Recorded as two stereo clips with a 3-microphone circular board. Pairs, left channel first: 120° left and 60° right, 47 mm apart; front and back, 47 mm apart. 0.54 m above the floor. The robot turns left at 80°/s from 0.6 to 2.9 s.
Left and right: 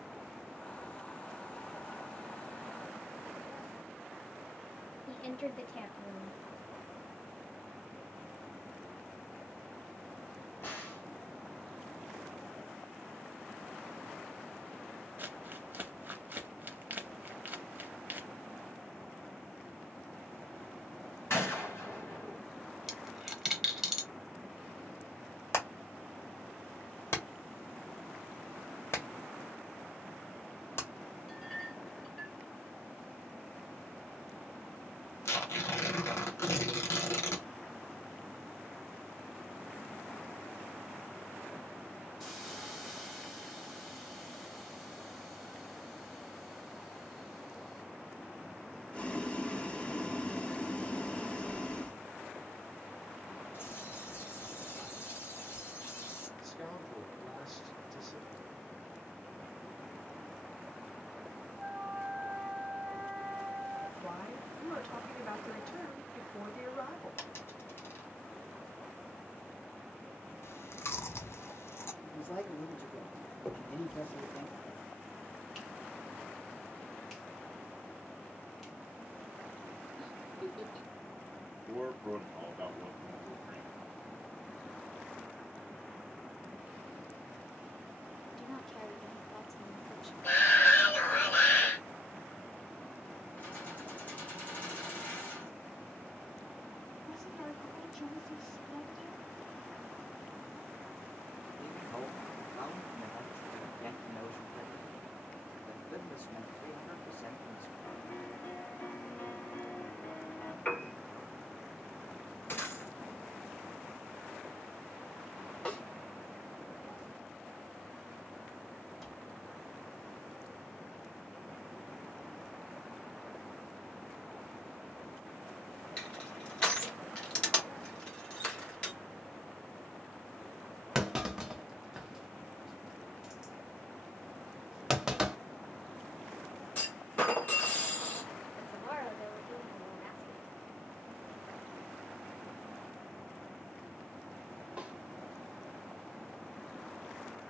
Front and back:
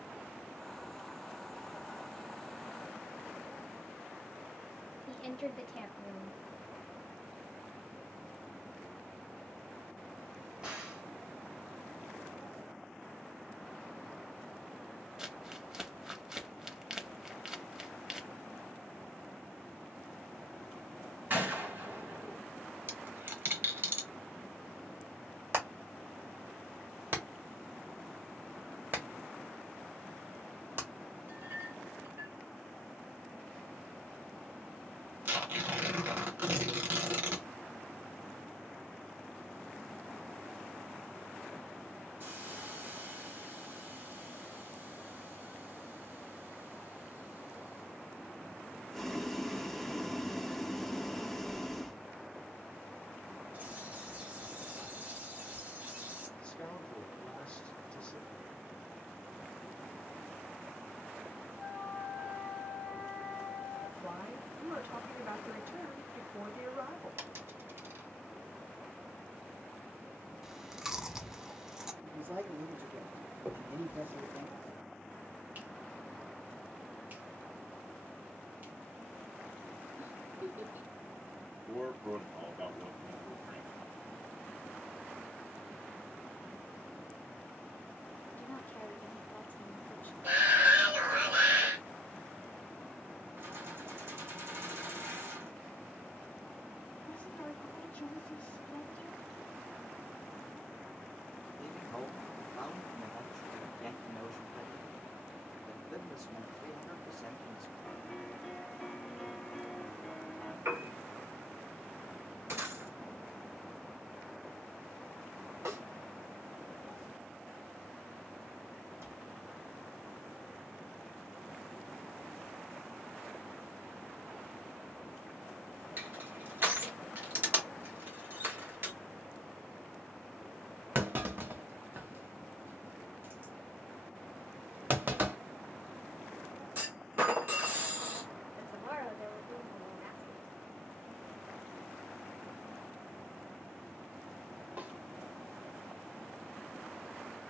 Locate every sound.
5.1 s a woman speaking: 70° left, 0.8 m
10.6 s a crack: 125° left, 1.6 m
15.2 s crumpling: 105° right, 0.6 m
21.3 s a gunshot: 135° left, 2.0 m
22.9 s a dropped coin: 140° right, 0.8 m
25.5 s hammering: 145° left, 1.7 m
31.3 s a clink: 150° right, 1.2 m
35.2 s tearing paper: 135° left, 1.0 m
42.2 s a hiss: 160° right, 1.5 m
48.9 s boiling: 80° left, 0.5 m
53.5 s a bird: 135° left, 1.9 m
56.4 s a man speaking: 35° left, 1.1 m
61.6 s a flute: 55° right, 1.1 m
64.0 s a woman speaking: 165° right, 2 m
67.2 s a dropped coin: 150° left, 1.1 m
70.4 s chewing: 105° left, 0.5 m
72.0 s a man speaking: 155° left, 1.5 m
73.5 s a finger snap: 155° right, 1.4 m
80.0 s a giggle: 155° right, 0.8 m
81.7 s a man speaking: 130° right, 0.9 m
88.4 s a woman speaking: 35° left, 0.9 m
90.2 s a shout: 165° left, 1.9 m
93.4 s keys jangling: 170° left, 1.3 m
97.1 s a woman speaking: 35° left, 1.5 m
101.6 s a man speaking: 90° left, 1.1 m
107.8 s a piano: 80° left, 0.7 m
110.7 s a piano: 175° right, 1.5 m
112.5 s breaking glass: 160° left, 1.3 m
115.7 s a snare drum: 170° right, 0.9 m
119.0 s a cupboard door: 155° right, 1.2 m
126.0 s crushing: straight behind, 1.3 m
130.9 s a clunk: 135° right, 0.6 m
136.8 s a clunk: 160° left, 1.8 m
138.6 s a woman speaking: 145° left, 1.8 m
144.8 s a snare drum: 125° right, 0.6 m